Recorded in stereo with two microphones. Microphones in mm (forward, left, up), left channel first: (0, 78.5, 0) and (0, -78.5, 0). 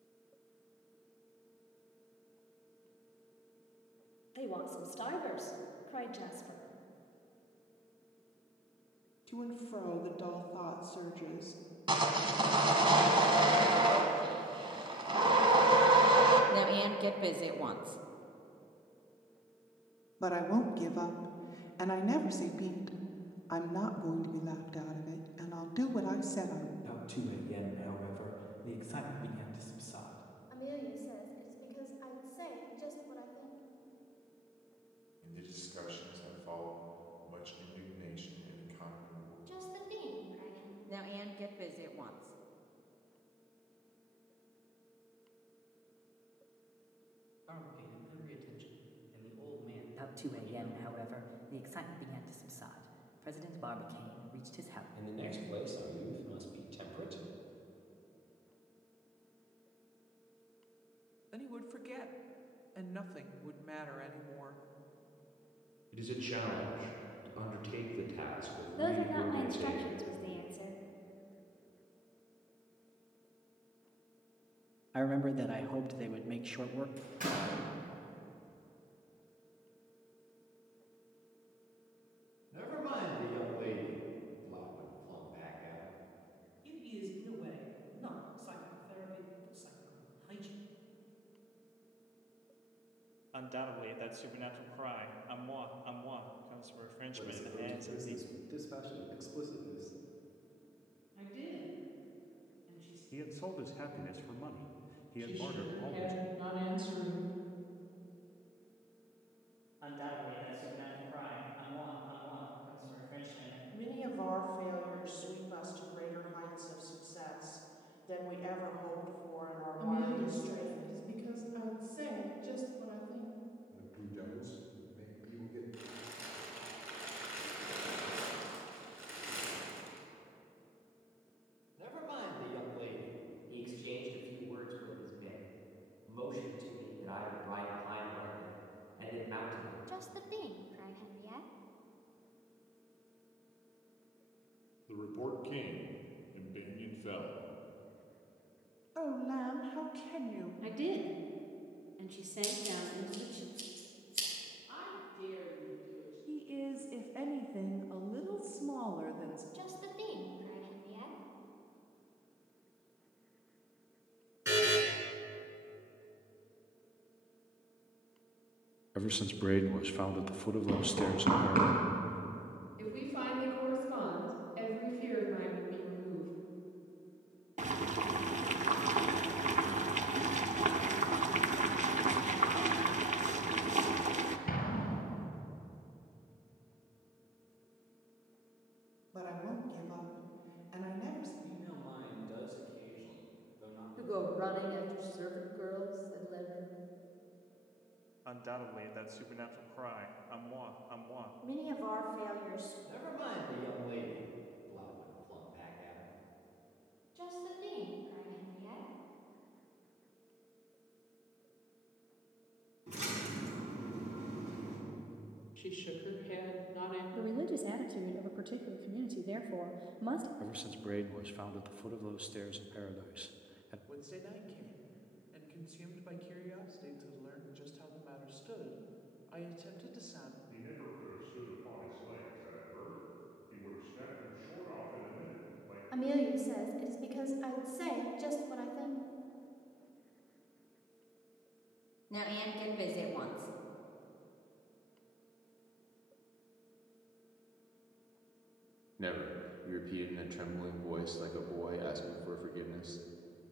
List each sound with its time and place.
4.3 s a woman speaking: 45° left (ahead or behind), 1.2 m
9.3 s a woman speaking: 40° left (ahead or behind), 0.9 m
11.9 s sawing: 35° right (ahead or behind), 1.2 m
16.5 s a woman speaking: 30° right (ahead or behind), 0.6 m
20.2 s a woman speaking: 20° left (ahead or behind), 0.8 m
26.8 s a man speaking: 35° left (ahead or behind), 1.1 m
30.5 s a woman speaking: 25° left (ahead or behind), 1.9 m
35.2 s a man speaking: 40° right (ahead or behind), 2 m
39.5 s a woman speaking: 60° right (ahead or behind), 2.5 m
40.9 s a woman speaking: 15° right (ahead or behind), 0.6 m
47.5 s a man speaking: 30° right (ahead or behind), 2.5 m
50.0 s a man speaking: 20° right (ahead or behind), 1.0 m
54.9 s a man speaking: 40° right (ahead or behind), 2.5 m
61.3 s a woman speaking: 5° right (ahead or behind), 0.8 m
65.9 s a man speaking: 55° right (ahead or behind), 1.5 m
68.8 s a woman speaking: 30° left (ahead or behind), 1.1 m
74.9 s a man speaking: 5° right (ahead or behind), 0.6 m
77.0 s a door slam: 60° right (ahead or behind), 4 m
82.5 s a man speaking: 65° right (ahead or behind), 4 m
86.6 s a man speaking: 45° right (ahead or behind), 3.5 m
93.3 s a man speaking: 50° right (ahead or behind), 0.8 m
97.2 s a man speaking: 25° right (ahead or behind), 2 m
101.2 s a woman speaking: 50° right (ahead or behind), 3.5 m
103.1 s a man speaking: 20° left (ahead or behind), 0.8 m
105.2 s a woman speaking: 35° right (ahead or behind), 3 m
109.8 s a man speaking: 20° right (ahead or behind), 2.5 m
113.7 s a woman speaking: 25° left (ahead or behind), 1.6 m
119.8 s a woman speaking: 65° right (ahead or behind), 3 m
123.7 s a man speaking: 20° right (ahead or behind), 2 m
125.7 s crumpling: 15° right (ahead or behind), 3 m
131.8 s a man speaking: 45° right (ahead or behind), 2 m
133.5 s a man speaking: 30° right (ahead or behind), 4.5 m
139.9 s a woman speaking: 20° right (ahead or behind), 0.9 m
144.9 s a man speaking: 45° left (ahead or behind), 1.2 m
148.9 s a woman speaking: centre (ahead or behind), 0.8 m
150.6 s a woman speaking: 50° right (ahead or behind), 1.0 m
152.4 s scissors: 65° right (ahead or behind), 2.5 m
154.7 s a woman speaking: 55° right (ahead or behind), 4 m
156.3 s a woman speaking: 15° right (ahead or behind), 0.7 m
159.5 s a woman speaking: 45° right (ahead or behind), 1.9 m
164.4 s a buzzer: 20° right (ahead or behind), 3 m
168.9 s a man speaking: 5° left (ahead or behind), 0.6 m
170.7 s knocking: 75° right (ahead or behind), 4 m
172.8 s a woman speaking: 65° right (ahead or behind), 3.5 m
177.6 s boiling: 50° right (ahead or behind), 0.6 m
184.5 s an explosion: 75° left (ahead or behind), 1.9 m
189.1 s a woman speaking: 25° right (ahead or behind), 2.5 m
191.4 s a man speaking: 20° right (ahead or behind), 1.8 m
194.0 s a woman speaking: 25° right (ahead or behind), 1.7 m
198.2 s a man speaking: 20° right (ahead or behind), 0.7 m
201.4 s a woman speaking: 20° right (ahead or behind), 1.0 m
202.9 s a man speaking: 45° right (ahead or behind), 2 m
207.2 s a woman speaking: 25° right (ahead or behind), 3 m
212.9 s a splash: 50° right (ahead or behind), 4.5 m
215.6 s a woman speaking: 60° left (ahead or behind), 1.4 m
217.1 s a woman speaking: 30° right (ahead or behind), 0.6 m
220.4 s a man speaking: 10° right (ahead or behind), 0.7 m
223.9 s a woman speaking: 5° right (ahead or behind), 1.7 m
230.5 s a man speaking: 25° right (ahead or behind), 3 m
235.9 s a woman speaking: centre (ahead or behind), 1.5 m
242.1 s a woman speaking: 25° left (ahead or behind), 1.4 m
249.0 s a man speaking: 25° right (ahead or behind), 1.1 m